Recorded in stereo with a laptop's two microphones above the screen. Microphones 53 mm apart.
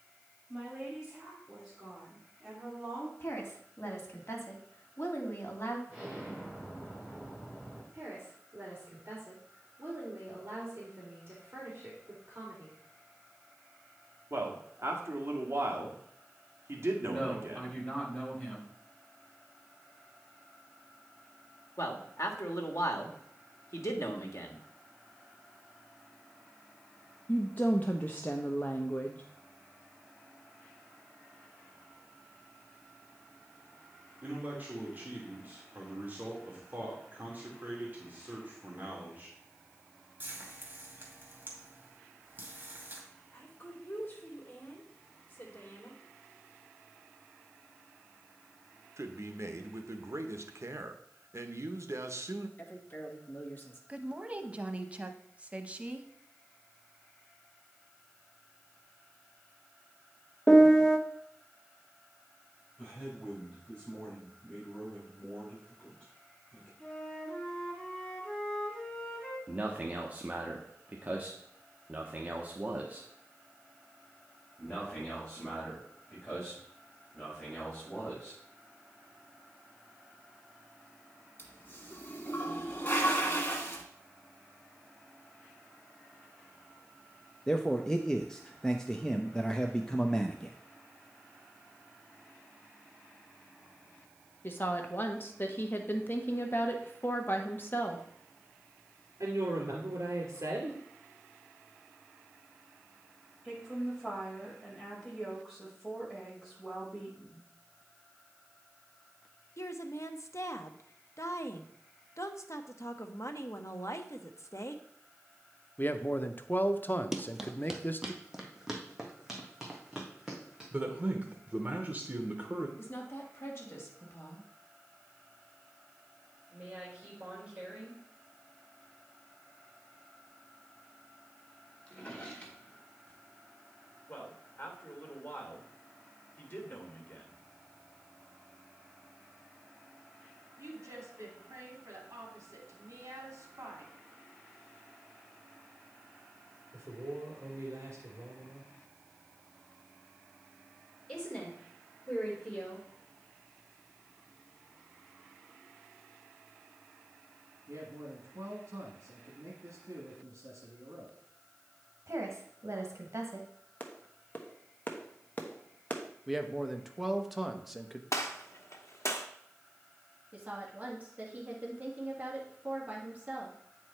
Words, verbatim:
My lady's hat was gone, and her long... Paris, let us confess it, willingly allowed... Paris, let us confess it, willingly allows infamy to furnish it with comedy. Well, after a little while, he did know no, him again. No, I do not know him. Well, after a little while, he did know him again. You don't understand the language. Intellectual achievements are the result of thought consecrated to the search for knowledge. I've good news for you, Anne, said Diana. Should be made with the greatest care and used as soon as ever fairly familiar since. Good morning, Johnny Chuck, said she. A headwind this morning made rowing more difficult. Nothing else mattered, because nothing else was. Nothing else mattered, because nothing else was. Therefore it is, thanks to him, that I have become a man again. He saw at once that he had been thinking about it before by himself. And you'll remember what I have said? Take from the fire and add the yolks of four eggs well beaten. Here's a man stabbed, dying. Don't stop to talk of money when a life is at stake. We have more than twelve tons and could make this... But at length, the majesty and the courage... Is not that prejudice, Papa? May I keep on caring? Well, after a little while, he did know him again. You've just been praying for the opposite to me out of spite. If the war only lasted long enough. Isn't it? queried Theo. We have more than twelve tons and could make this do if necessity arose. Paris, let us confess it. We have more than twelve tons and could... He saw at once that he had been thinking about it before by himself.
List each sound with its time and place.
0.5 s a woman speaking: 5° right (ahead or behind), 4.5 m
3.2 s a woman speaking: 50° left (ahead or behind), 2.5 m
5.9 s an explosion: 10° right (ahead or behind), 3.5 m
7.9 s a woman speaking: 45° right (ahead or behind), 3 m
14.3 s a man speaking: 55° right (ahead or behind), 1.9 m
17.0 s a man speaking: 15° left (ahead or behind), 4 m
21.8 s a man speaking: 75° left (ahead or behind), 1.5 m
27.3 s a woman speaking: 30° left (ahead or behind), 0.7 m
34.2 s a man speaking: 35° right (ahead or behind), 2.5 m
40.2 s frying: 40° right (ahead or behind), 2.5 m
43.3 s a woman speaking: 40° left (ahead or behind), 2.5 m
49.0 s a man speaking: 65° right (ahead or behind), 0.9 m
52.6 s a man speaking: 35° left (ahead or behind), 1.7 m
53.9 s a woman speaking: 25° right (ahead or behind), 0.6 m
60.5 s a piano: 15° left (ahead or behind), 1.1 m
62.8 s a man speaking: 20° left (ahead or behind), 5 m
66.8 s a flute: 15° left (ahead or behind), 2.5 m
69.5 s a man speaking: 30° right (ahead or behind), 1.0 m
74.6 s a man speaking: 15° left (ahead or behind), 4.5 m
81.4 s a toilet flushing: 50° left (ahead or behind), 1.2 m
87.5 s a man speaking: 10° left (ahead or behind), 0.7 m
94.4 s a woman speaking: 40° left (ahead or behind), 1.2 m
99.2 s a woman speaking: 80° right, 2.5 m
103.5 s a woman speaking: 5° left (ahead or behind), 4.5 m
109.6 s a woman speaking: 65° left (ahead or behind), 0.8 m
115.8 s a man speaking: 40° left (ahead or behind), 0.5 m
117.1 s running footsteps: 5° right (ahead or behind), 1.0 m; by 120.6 s 10° right (ahead or behind), 4 m
120.7 s a man speaking: 35° right (ahead or behind), 0.8 m
122.8 s a woman speaking: 50° left (ahead or behind), 2.5 m
126.5 s a woman speaking: 25° right (ahead or behind), 4 m
131.9 s a drawer: 25° left (ahead or behind), 2 m
134.1 s a man speaking: 35° left (ahead or behind), 2.5 m
140.6 s a woman speaking: 75° right (ahead or behind), 2.5 m
146.7 s a man speaking: 70° right (ahead or behind), 2.5 m
151.1 s a woman speaking: 15° left (ahead or behind), 3 m
157.7 s a man speaking: 75° right (ahead or behind), 1.5 m
162.1 s a woman speaking: 60° right (ahead or behind), 1.4 m
163.8 s a clap: 30° left (ahead or behind), 1.1 m
166.3 s a man speaking: 5° right (ahead or behind), 1.0 m
168.1 s a gunshot: 65° left (ahead or behind), 0.9 m
170.3 s a woman speaking: 30° right (ahead or behind), 1.8 m